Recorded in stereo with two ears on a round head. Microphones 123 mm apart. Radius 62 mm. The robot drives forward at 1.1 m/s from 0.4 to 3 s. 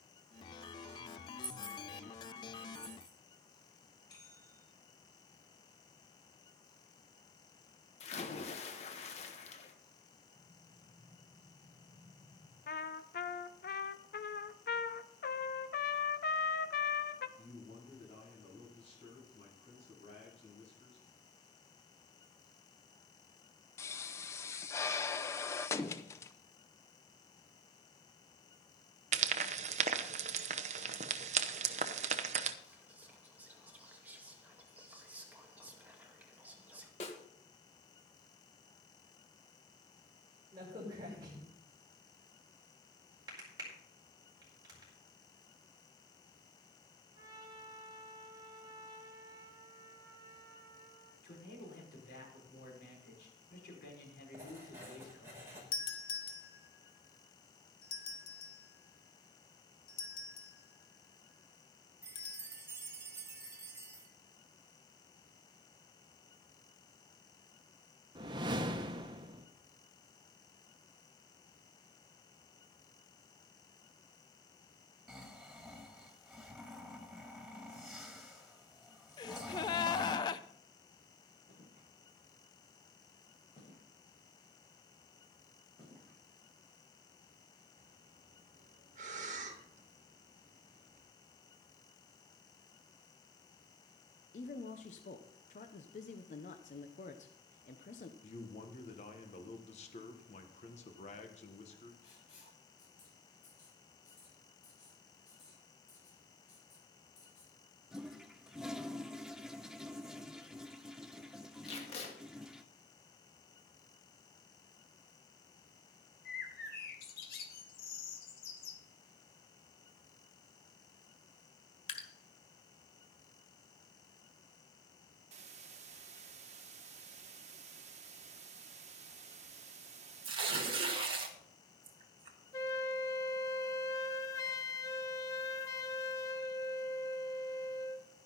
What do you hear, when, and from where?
1.4 s keys jangling: 10° left (ahead or behind), 3 m; by 3.1 s 5° left (ahead or behind), 5 m
4.1 s a bell: 30° left (ahead or behind), 3.5 m
8.0 s a splash: 50° left (ahead or behind), 1.4 m
10.3 s an explosion: 25° left (ahead or behind), 6.5 m
12.7 s a trumpet: 70° left (ahead or behind), 0.7 m
17.4 s a man speaking: 45° left (ahead or behind), 9 m
23.8 s a pop: 20° left (ahead or behind), 0.6 m
29.1 s frying: 50° right (ahead or behind), 0.8 m
32.6 s whispering: 10° right (ahead or behind), 2 m
37.0 s a snare drum: 50° left (ahead or behind), 1.9 m
40.5 s a crack: 30° right (ahead or behind), 4.5 m
47.1 s a trumpet: 25° right (ahead or behind), 1.6 m
51.2 s a man speaking: 80° left, 5.5 m
54.3 s writing: 15° right (ahead or behind), 5 m
55.7 s a doorbell: 70° left (ahead or behind), 1.9 m
62.0 s a chime: 20° right (ahead or behind), 1.5 m
68.2 s a whoosh: 30° right (ahead or behind), 0.8 m
75.1 s snoring: centre (ahead or behind), 1.9 m
79.2 s a gasp: 30° left (ahead or behind), 0.5 m
81.5 s footsteps: 55° left (ahead or behind), 8.5 m; by 86.2 s 20° left (ahead or behind), 7 m
87.8 s breathing: 55° right (ahead or behind), 1.4 m
94.3 s a woman speaking: 55° left (ahead or behind), 0.8 m
98.2 s a man speaking: 50° left (ahead or behind), 1.4 m
102.0 s writing: 60° left (ahead or behind), 7 m
107.9 s a toilet flushing: 5° right (ahead or behind), 0.6 m
111.7 s tape being pulled: 45° left (ahead or behind), 2.5 m
116.2 s a bird: 75° left (ahead or behind), 1.8 m
121.9 s dripping: 45° left (ahead or behind), 1.7 m
125.3 s a hiss: 50° right (ahead or behind), 1.0 m
130.2 s tearing paper: 40° right (ahead or behind), 1.6 m
132.5 s a flute: 25° left (ahead or behind), 0.7 m